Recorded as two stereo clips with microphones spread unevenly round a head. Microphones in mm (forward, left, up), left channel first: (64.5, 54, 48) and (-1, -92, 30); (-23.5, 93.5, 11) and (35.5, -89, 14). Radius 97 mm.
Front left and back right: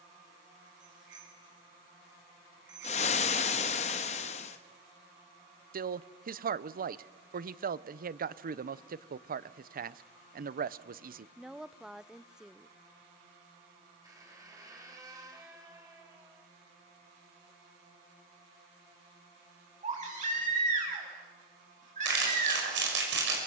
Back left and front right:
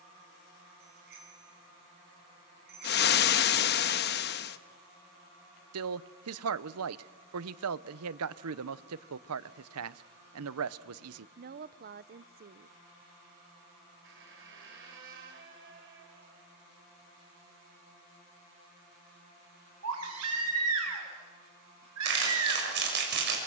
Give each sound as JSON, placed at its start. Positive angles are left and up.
{"t": 0.8, "sound": "a bicycle bell", "azimuth_deg": -115, "distance_m": 9.0}
{"t": 2.8, "sound": "frying", "azimuth_deg": 105, "distance_m": 0.9}
{"t": 5.7, "sound": "a man speaking", "azimuth_deg": -80, "distance_m": 0.7}
{"t": 11.4, "sound": "a woman speaking", "azimuth_deg": -30, "distance_m": 0.7}
{"t": 14.0, "sound": "a squeak", "azimuth_deg": -45, "distance_m": 4.5}
{"t": 19.8, "sound": "a baby crying", "azimuth_deg": -70, "distance_m": 7.0}
{"t": 22.1, "sound": "crumpling", "azimuth_deg": -110, "distance_m": 7.0}